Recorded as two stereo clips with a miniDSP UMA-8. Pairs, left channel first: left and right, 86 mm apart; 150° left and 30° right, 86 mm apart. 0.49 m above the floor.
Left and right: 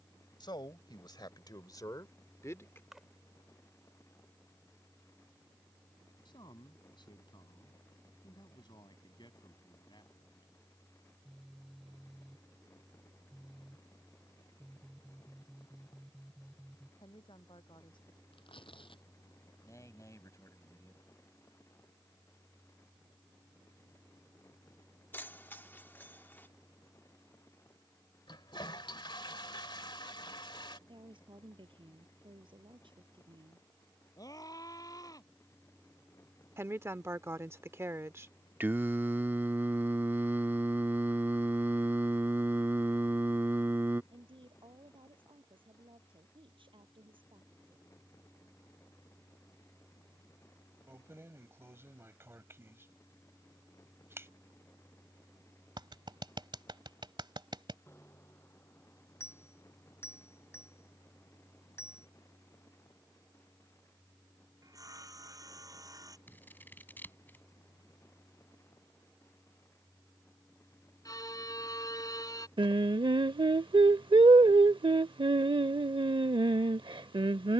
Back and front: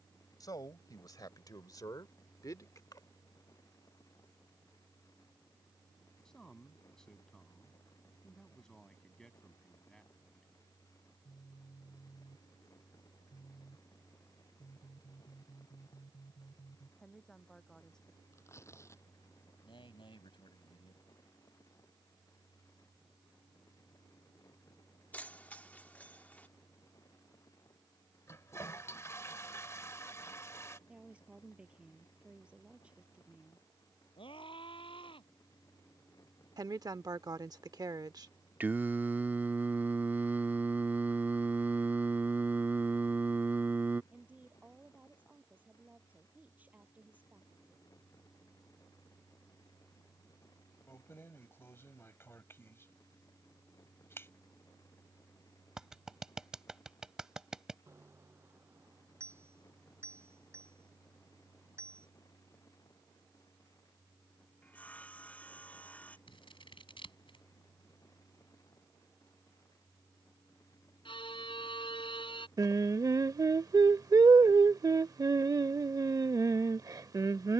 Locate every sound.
0.4 s a man speaking: 110° left; by 2.8 s 135° left
2.9 s a splash: 175° right
6.2 s a man speaking: 65° left
11.0 s a phone buzzing: straight behind
17.0 s a woman speaking: 70° left
18.3 s tearing paper: 90° left
19.6 s a man speaking: 140° left
25.1 s keys jangling: 105° left
28.3 s a toilet flushing: 95° left
30.9 s a woman speaking: 105° right
34.2 s a scream: 135° left
36.6 s a woman speaking: 40° right
38.6 s singing: 65° right
44.1 s a woman speaking: 100° right
50.9 s keys jangling: 150° right
55.8 s a clap: 115° right
57.9 s a bicycle bell: 30° left
64.6 s sawing: 135° right
66.3 s scissors: 160° left
71.0 s a violin: 135° left
72.6 s singing: 75° right